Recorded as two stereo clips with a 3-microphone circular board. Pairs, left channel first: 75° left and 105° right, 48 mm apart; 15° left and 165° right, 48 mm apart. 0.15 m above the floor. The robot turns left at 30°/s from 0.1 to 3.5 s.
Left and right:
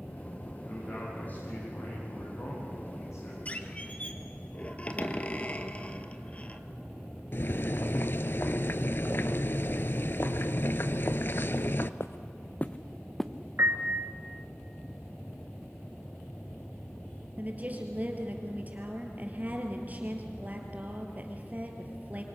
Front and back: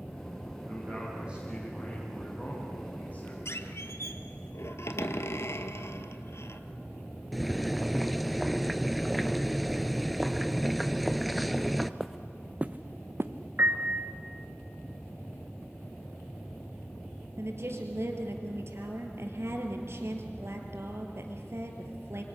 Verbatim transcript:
The magician lived in a gloomy tower and had an enchanted black dog that he fed with flake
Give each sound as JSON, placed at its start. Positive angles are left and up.
{"t": 0.6, "sound": "a man speaking", "azimuth_deg": 150, "distance_m": 7.0}
{"t": 3.5, "sound": "a squeak", "azimuth_deg": 15, "distance_m": 1.1}
{"t": 7.3, "sound": "boiling", "azimuth_deg": 105, "distance_m": 0.5}
{"t": 12.0, "sound": "footsteps", "azimuth_deg": 105, "distance_m": 0.8}
{"t": 13.6, "sound": "a piano", "azimuth_deg": -130, "distance_m": 1.2}
{"t": 17.4, "sound": "a woman speaking", "azimuth_deg": -155, "distance_m": 3.0}